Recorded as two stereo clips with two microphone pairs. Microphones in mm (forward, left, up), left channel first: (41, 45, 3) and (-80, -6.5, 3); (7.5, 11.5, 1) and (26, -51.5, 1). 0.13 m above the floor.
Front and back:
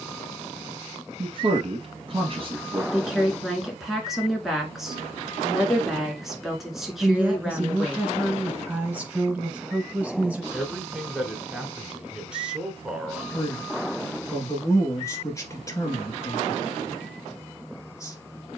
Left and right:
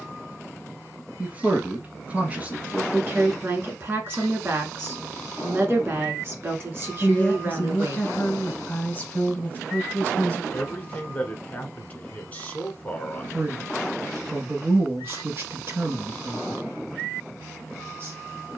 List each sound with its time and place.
1.2 s a man speaking: 130° right, 1.9 m
2.9 s a woman speaking: 70° right, 2.0 m
7.0 s a woman speaking: 140° left, 1.7 m
10.5 s a man speaking: 130° left, 1.3 m
13.3 s a man speaking: 35° right, 1.9 m